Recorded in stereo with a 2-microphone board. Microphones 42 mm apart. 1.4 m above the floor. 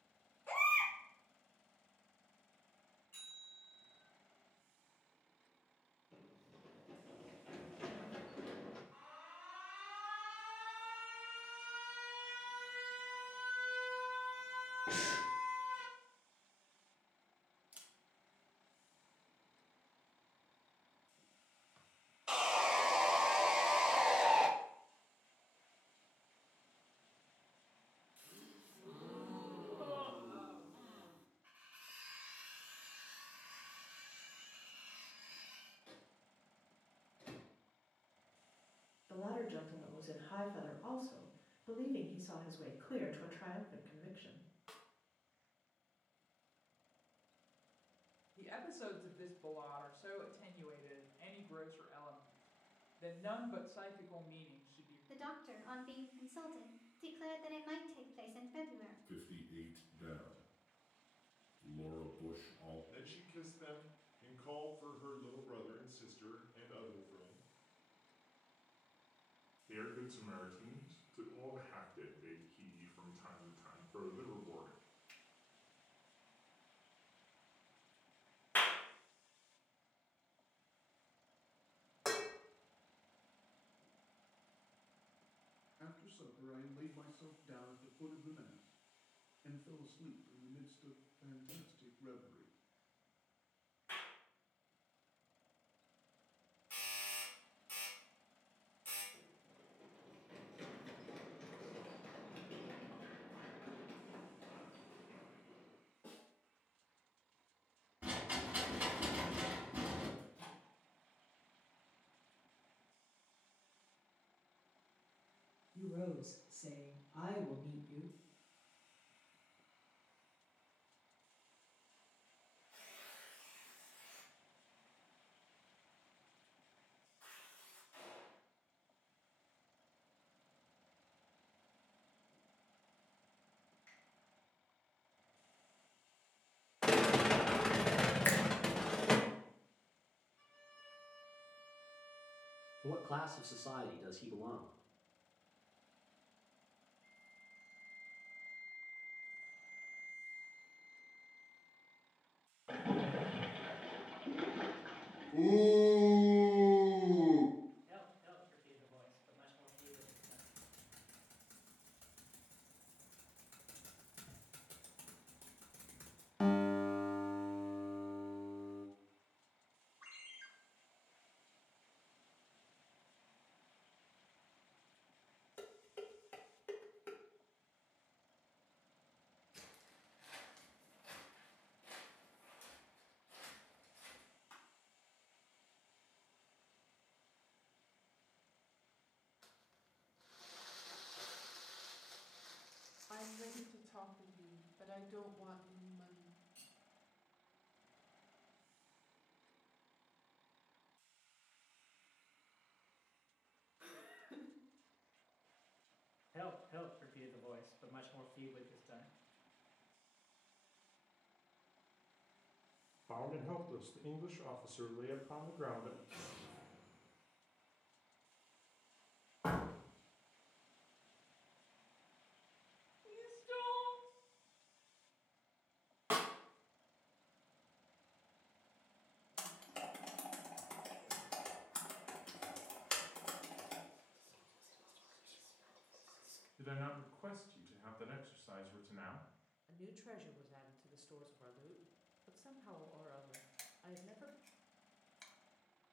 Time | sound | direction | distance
0.5 | a baby crying | 60° left (ahead or behind) | 2.0 m
3.1 | a bell | 75° left (ahead or behind) | 1.6 m
6.1 | running footsteps | 5° left (ahead or behind) | 1.5 m
8.9 | an alarm | 55° right (ahead or behind) | 1.1 m
14.9 | breathing | 25° left (ahead or behind) | 1.3 m
17.7 | a camera shutter | 35° right (ahead or behind) | 0.7 m
22.3 | sawing | 20° right (ahead or behind) | 0.6 m
28.2 | a gasp | 40° right (ahead or behind) | 0.6 m
31.4 | cutlery clinking | 40° right (ahead or behind) | 0.9 m
35.9 | a microwave | 40° left (ahead or behind) | 1.0 m
39.1 | a woman speaking | 85° left | 2 m
44.7 | a snare drum | 10° right (ahead or behind) | 0.6 m
48.4 | a woman speaking | 80° left | 0.8 m
55.1 | a woman speaking | 10° right (ahead or behind) | 1.1 m
59.0 | a man speaking | 75° left (ahead or behind) | 2.5 m
62.9 | a man speaking | 85° left | 2.5 m
69.7 | a man speaking | 35° right (ahead or behind) | 1.2 m
75.1 | a finger snap | 35° left (ahead or behind) | 1.7 m
78.5 | a clap | 45° left (ahead or behind) | 0.7 m
82.0 | dishes clattering | centre (ahead or behind) | 0.5 m
85.8 | a man speaking | 55° left (ahead or behind) | 1.7 m
91.5 | a clunk | 35° right (ahead or behind) | 0.9 m
93.9 | a clap | 70° left (ahead or behind) | 2.5 m
96.7 | a doorbell | 60° left (ahead or behind) | 2.5 m
99.1 | running footsteps | 45° right (ahead or behind) | 1.9 m
106.0 | a snare drum | 65° left (ahead or behind) | 1.8 m
108.0 | a rattle | 50° right (ahead or behind) | 1.8 m
110.2 | a microwave | 45° left (ahead or behind) | 2 m
115.7 | a woman speaking | 55° left (ahead or behind) | 1.7 m
122.7 | tearing paper | 50° left (ahead or behind) | 1.9 m
127.9 | a gunshot | 75° left (ahead or behind) | 2.5 m
133.9 | a finger snap | 75° left (ahead or behind) | 2.5 m
136.8 | a rattle | 15° left (ahead or behind) | 0.5 m
138.2 | a finger snap | 55° left (ahead or behind) | 0.5 m
140.4 | a violin | 45° left (ahead or behind) | 1.7 m
142.8 | a man speaking | 65° right (ahead or behind) | 1.2 m
147.0 | a flute | 90° left | 2 m
152.7 | a splash | 30° right (ahead or behind) | 0.9 m
155.3 | a shout | 70° left (ahead or behind) | 1.9 m
157.9 | a man speaking | 60° right (ahead or behind) | 1.5 m
159.7 | typing on a keyboard | 60° right (ahead or behind) | 1.0 m
166.4 | a guitar | 15° left (ahead or behind) | 0.6 m
170.0 | a ringtone | 60° right (ahead or behind) | 1.7 m
175.6 | dishes clattering | 50° left (ahead or behind) | 0.7 m
179.5 | footsteps | 10° right (ahead or behind) | 1.6 m
184.5 | crushing | 75° left (ahead or behind) | 2 m
189.4 | crumpling | 10° left (ahead or behind) | 0.6 m
193.1 | a woman speaking | 10° left (ahead or behind) | 0.7 m
196.6 | cutlery clinking | 60° left (ahead or behind) | 2.5 m
203.8 | laughter | 40° right (ahead or behind) | 1.2 m
206.3 | a man speaking | 70° left (ahead or behind) | 0.8 m
213.1 | a man speaking | 5° left (ahead or behind) | 0.6 m
216.1 | an explosion | 15° right (ahead or behind) | 1.1 m
219.4 | a door slam | 30° left (ahead or behind) | 1.1 m
223.1 | crying | 70° left (ahead or behind) | 0.7 m
226.1 | a snare drum | 65° right (ahead or behind) | 1.1 m
229.4 | typing on a keyboard | 25° left (ahead or behind) | 0.8 m
233.9 | whispering | 50° right (ahead or behind) | 0.8 m
236.6 | a man speaking | 70° right (ahead or behind) | 1.1 m
239.7 | a woman speaking | 20° right (ahead or behind) | 0.7 m
243.3 | a camera shutter | 5° left (ahead or behind) | 0.8 m